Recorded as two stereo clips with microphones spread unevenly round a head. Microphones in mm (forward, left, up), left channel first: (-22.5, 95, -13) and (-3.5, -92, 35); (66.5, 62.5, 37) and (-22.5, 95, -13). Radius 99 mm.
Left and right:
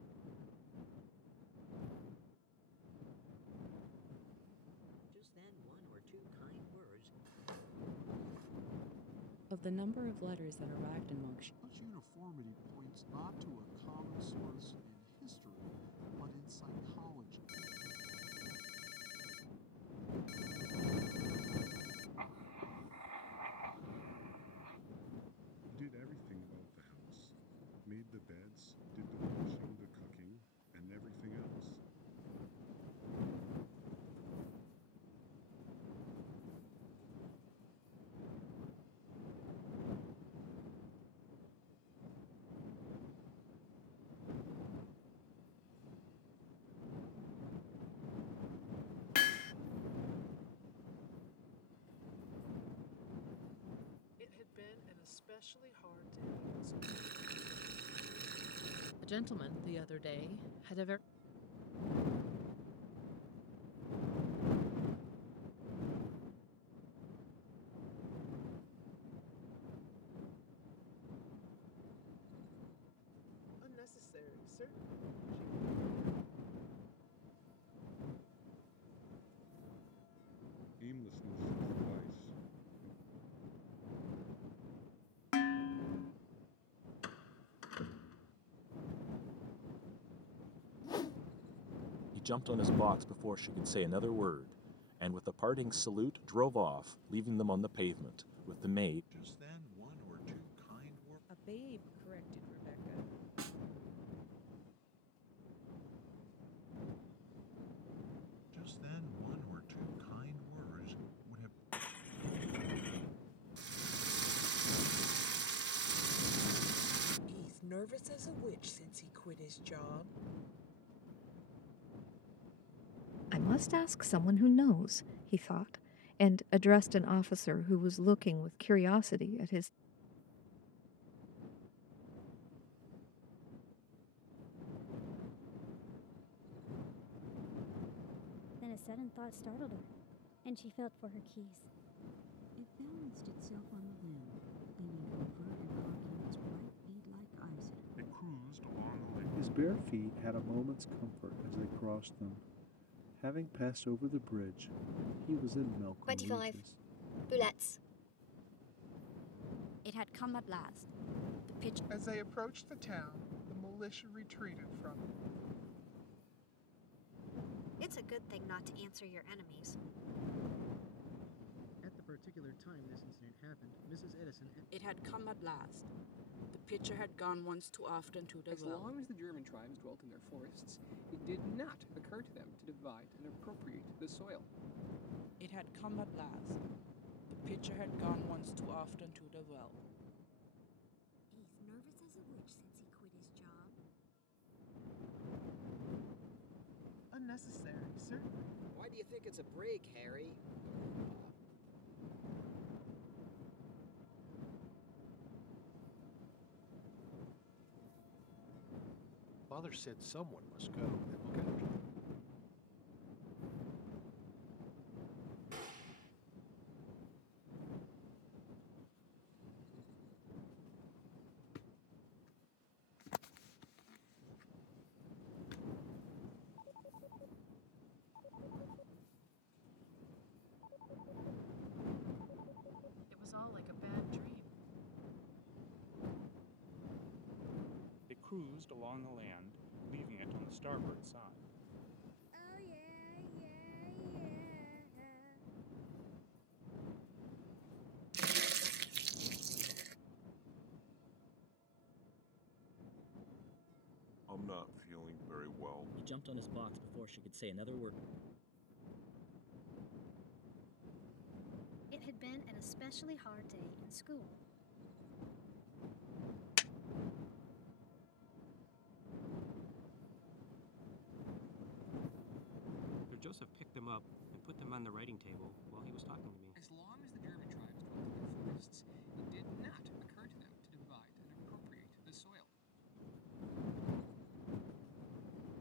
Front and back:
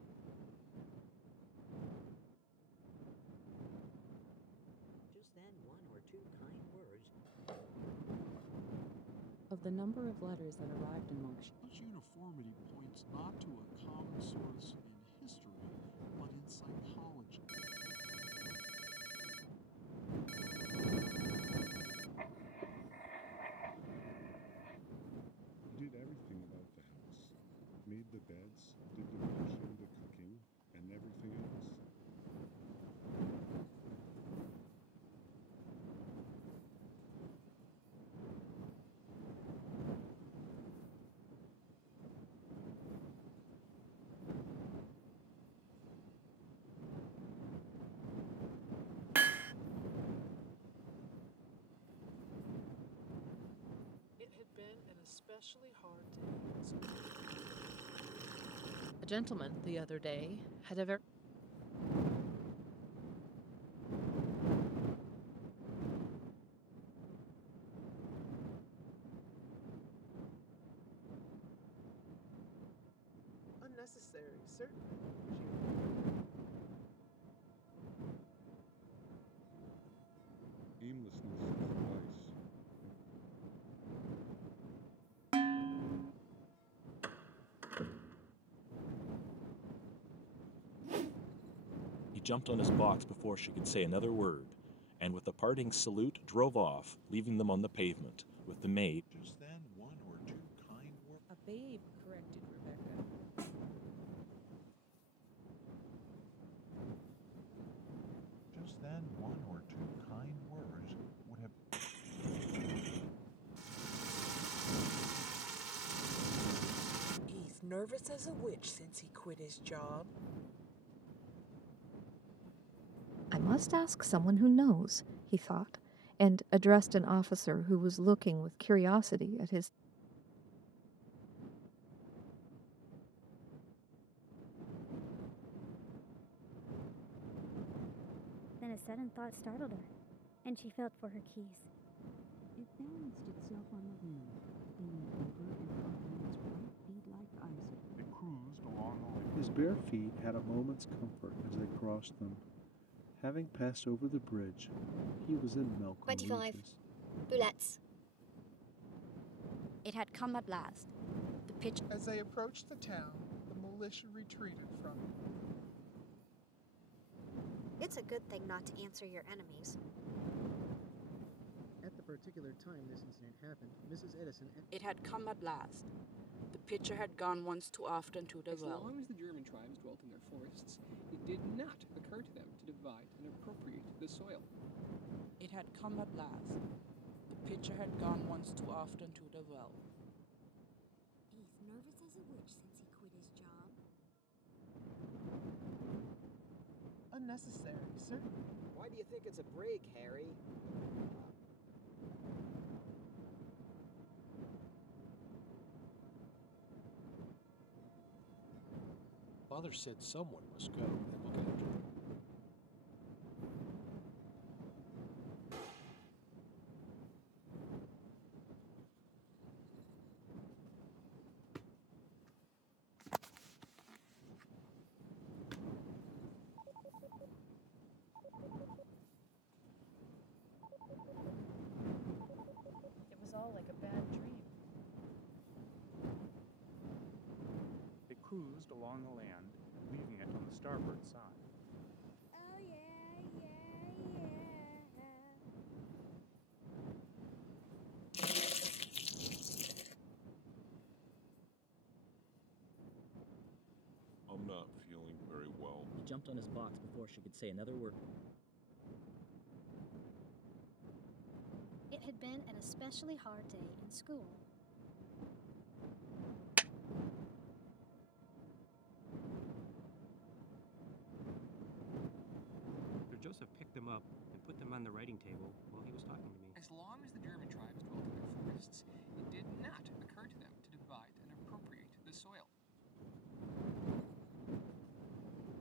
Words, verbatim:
Just then, one or two kind words of the number of letters that arrived in March. Such uniformity points not to a common source in history, but in psychology. Did everything about the house. Made the beds, did the washing, the cooking, and everything else. It had been an especially hard day. A gentleman the other day had a very unnecessary, certainly. Aimlessness is vice. He jumped on his box before she could say another word, and with a parting salute drove off, leaving them on the pavement, with the maid. Just then, one or two kind words. A babe, corrected Rebecca. Just then, one or two kind words would have. He's nervous as a witch since he quit his job. I must ask someone who knows, he thought, and addressed an officer who was looking with curiosity at his. Then a sudden thought startled her, and she felt for her keys. It balanced itself on the wind, leaning over and rocking its bright bead-like eyes. It cruised along the lake. His bare feet had a moment's comfort as they crossed them. Having passed over the bridge, he was in Malcolm twenty-five. Regis. Bullets. It had come at last. The pitch. As they approached the town, the militia retreated from it. It's a good thing not to answer your enemies. At the particular time this incident happened, Missus Edison... It had come at last. The pitcher had gone once too often to the well. As long as the German tribes dwelt in their forests, it did not occur to them to divide and appropriate the soil. It had come at last. The pitcher had gone once too often to the well. He's nervous as a witch since he quit his job. Unnecessary, certainly. Why do you think it's a break, Harry? Father said someone must go and look after them. It was all like a bad dream. They cruised along the land, leaving it on the starboard side. Oh yeah, yeah, yeah. I'm not feeling very well. He jumped on his box before she could say another word. It had been an especially hard day in school. Joseph picked them up and put them on the writing table while he was talking to me. As long as the German tribes dwelt in their forests, it did not occur to them to divide and appropriate the soil.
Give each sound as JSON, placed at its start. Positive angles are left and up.
{"t": 5.1, "sound": "a man speaking", "azimuth_deg": -40}
{"t": 7.2, "sound": "a drawer", "azimuth_deg": -80}
{"t": 9.5, "sound": "a woman speaking", "azimuth_deg": -135}
{"t": 11.6, "sound": "a man speaking", "azimuth_deg": -15}
{"t": 17.5, "sound": "a ringtone", "azimuth_deg": 50}
{"t": 22.2, "sound": "writing", "azimuth_deg": -75}
{"t": 25.7, "sound": "a man speaking", "azimuth_deg": -50}
{"t": 49.1, "sound": "hammering", "azimuth_deg": 55}
{"t": 54.2, "sound": "a woman speaking", "azimuth_deg": 140}
{"t": 56.8, "sound": "boiling", "azimuth_deg": -120}
{"t": 59.0, "sound": "a woman speaking", "azimuth_deg": 70}
{"t": 73.6, "sound": "a woman speaking", "azimuth_deg": 40}
{"t": 80.8, "sound": "a man speaking", "azimuth_deg": 150}
{"t": 85.3, "sound": "dishes clattering", "azimuth_deg": 120}
{"t": 87.0, "sound": "a door slam", "azimuth_deg": 90}
{"t": 90.8, "sound": "a whoosh", "azimuth_deg": 170}
{"t": 92.2, "sound": "a man speaking", "azimuth_deg": -10}
{"t": 99.1, "sound": "a man speaking", "azimuth_deg": -40}
{"t": 101.3, "sound": "a woman speaking", "azimuth_deg": 150}
{"t": 103.4, "sound": "a snare drum", "azimuth_deg": -90}
{"t": 108.5, "sound": "a man speaking", "azimuth_deg": -95}
{"t": 111.7, "sound": "breaking glass", "azimuth_deg": 180}
{"t": 113.6, "sound": "a drill", "azimuth_deg": -105}
{"t": 117.3, "sound": "a woman speaking", "azimuth_deg": 50}
{"t": 123.3, "sound": "a woman speaking", "azimuth_deg": 135}
{"t": 138.6, "sound": "a woman speaking", "azimuth_deg": 80}
{"t": 142.6, "sound": "a woman speaking", "azimuth_deg": -100}
{"t": 148.0, "sound": "a man speaking", "azimuth_deg": -90}
{"t": 149.3, "sound": "a man speaking", "azimuth_deg": -30}
{"t": 156.1, "sound": "a woman speaking", "azimuth_deg": 150}
{"t": 159.8, "sound": "a woman speaking", "azimuth_deg": 80}
{"t": 161.9, "sound": "a woman speaking", "azimuth_deg": 5}
{"t": 167.8, "sound": "a woman speaking", "azimuth_deg": 100}
{"t": 171.8, "sound": "a man speaking", "azimuth_deg": 110}
{"t": 174.7, "sound": "a woman speaking", "azimuth_deg": 65}
{"t": 178.5, "sound": "a man speaking", "azimuth_deg": 170}
{"t": 185.4, "sound": "a woman speaking", "azimuth_deg": 145}
{"t": 191.3, "sound": "a woman speaking", "azimuth_deg": 125}
{"t": 197.1, "sound": "a woman speaking", "azimuth_deg": 125}
{"t": 198.8, "sound": "a man speaking", "azimuth_deg": -130}
{"t": 209.5, "sound": "a man speaking", "azimuth_deg": 20}
{"t": 215.5, "sound": "a gunshot", "azimuth_deg": -135}
{"t": 221.6, "sound": "a thud", "azimuth_deg": 50}
{"t": 226.6, "sound": "a phone ringing", "azimuth_deg": 140}
{"t": 233.1, "sound": "a woman speaking", "azimuth_deg": -75}
{"t": 238.1, "sound": "a man speaking", "azimuth_deg": -145}
{"t": 242.3, "sound": "singing", "azimuth_deg": -35}
{"t": 248.1, "sound": "a crack", "azimuth_deg": -60}
{"t": 254.3, "sound": "a man speaking", "azimuth_deg": -160}
{"t": 256.0, "sound": "a man speaking", "azimuth_deg": -140}
{"t": 261.9, "sound": "a woman speaking", "azimuth_deg": 130}
{"t": 266.6, "sound": "a clap", "azimuth_deg": 90}
{"t": 273.1, "sound": "a man speaking", "azimuth_deg": -145}
{"t": 276.6, "sound": "a man speaking", "azimuth_deg": 55}